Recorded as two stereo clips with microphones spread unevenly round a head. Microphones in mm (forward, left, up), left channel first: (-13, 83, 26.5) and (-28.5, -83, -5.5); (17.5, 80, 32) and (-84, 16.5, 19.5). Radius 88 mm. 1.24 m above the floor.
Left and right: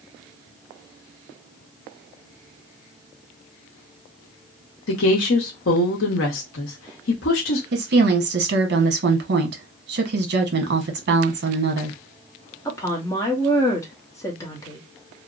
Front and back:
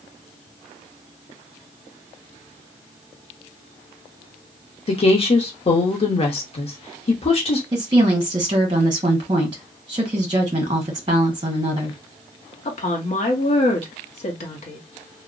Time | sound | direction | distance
4.9 | a woman speaking | 70° left | 0.8 m
7.7 | a woman speaking | 90° right | 0.9 m
12.7 | a woman speaking | 10° left | 0.8 m